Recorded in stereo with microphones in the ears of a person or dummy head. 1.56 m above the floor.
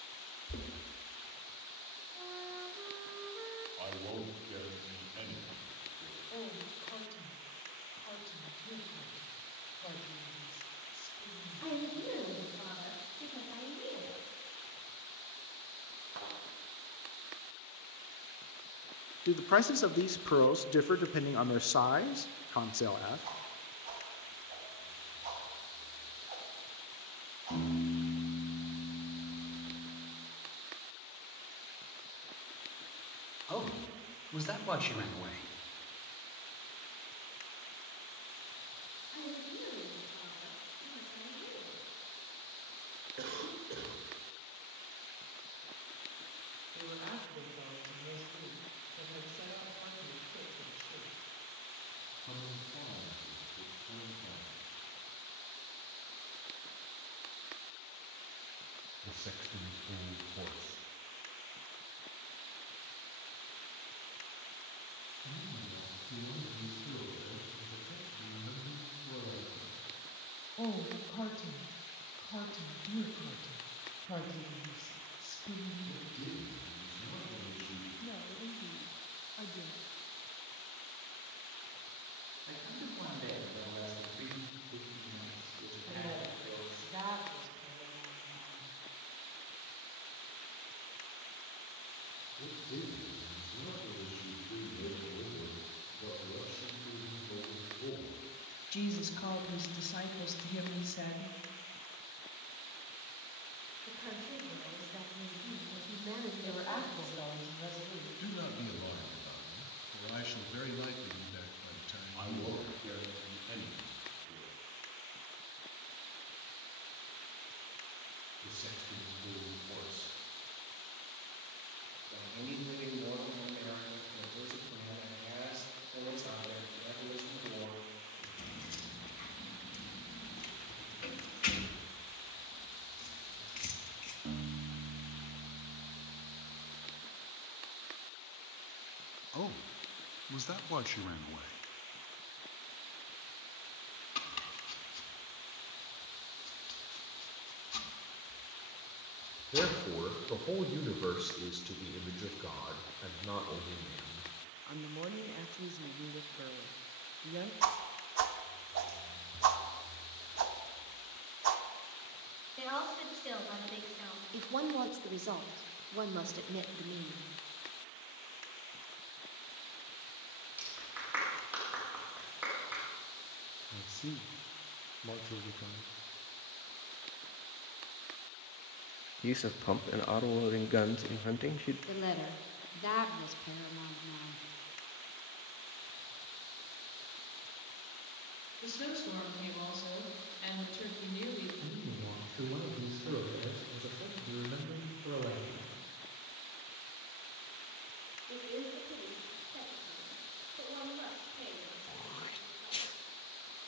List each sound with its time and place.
0.5 s knocking: 75° left (ahead or behind), 2.5 m
2.1 s a flute: 15° right (ahead or behind), 2.5 m
3.8 s a man speaking: 35° right (ahead or behind), 3 m
6.3 s a woman speaking: 35° left (ahead or behind), 2.5 m
11.6 s a woman speaking: 5° left (ahead or behind), 9 m
16.1 s a thud: 75° right (ahead or behind), 7 m
19.3 s a man speaking: 65° left (ahead or behind), 0.6 m
23.2 s a whoosh: 40° right (ahead or behind), 3.5 m
27.5 s a piano: 55° left (ahead or behind), 5 m
33.5 s a man speaking: 5° left (ahead or behind), 2.5 m
39.1 s a woman speaking: 60° left (ahead or behind), 5 m
43.2 s a cough: 65° right (ahead or behind), 2.5 m
46.7 s a woman speaking: 65° right (ahead or behind), 2.5 m
52.3 s a man speaking: 45° left (ahead or behind), 4 m
59.0 s a man speaking: 50° right (ahead or behind), 1.5 m
65.2 s a man speaking: 75° left (ahead or behind), 3 m
70.6 s a woman speaking: 25° left (ahead or behind), 1.8 m
75.8 s a man speaking: 35° left (ahead or behind), 5.5 m
78.0 s a woman speaking: 30° left (ahead or behind), 0.9 m
82.5 s a man speaking: 70° right (ahead or behind), 8 m
85.9 s a woman speaking: 30° right (ahead or behind), 4.5 m
92.4 s a man speaking: 50° left (ahead or behind), 9 m
98.7 s a woman speaking: 55° left (ahead or behind), 2 m
103.9 s a woman speaking: 20° right (ahead or behind), 5 m
106.4 s a woman speaking: 20° left (ahead or behind), 3.5 m
108.2 s a man speaking: 70° left (ahead or behind), 2 m
112.2 s a man speaking: 25° right (ahead or behind), 3.5 m
118.4 s a man speaking: 45° right (ahead or behind), 4 m
122.1 s a man speaking: 50° right (ahead or behind), 7.5 m
128.4 s keys jangling: 40° left (ahead or behind), 1.3 m
134.2 s a piano: 60° right (ahead or behind), 0.9 m
139.3 s a man speaking: 85° left, 0.5 m
144.2 s chopping: 40° left (ahead or behind), 1.9 m
149.5 s a man speaking: 5° right (ahead or behind), 1.3 m
154.7 s a woman speaking: 55° right (ahead or behind), 0.8 m
157.6 s a whoosh: 70° right (ahead or behind), 1.1 m
162.6 s a woman speaking: 5° left (ahead or behind), 6 m
164.3 s a woman speaking: 60° right (ahead or behind), 1.3 m
170.6 s a clap: 10° right (ahead or behind), 9.5 m
173.7 s a man speaking: 35° left (ahead or behind), 0.9 m
179.2 s a man speaking: 35° left (ahead or behind), 0.5 m
181.9 s a woman speaking: 70° left (ahead or behind), 0.9 m
188.6 s a woman speaking: 65° left (ahead or behind), 6.5 m
191.6 s a man speaking: 70° right (ahead or behind), 2 m
198.3 s a woman speaking: 50° right (ahead or behind), 7 m
201.9 s throat clearing: 25° left (ahead or behind), 0.5 m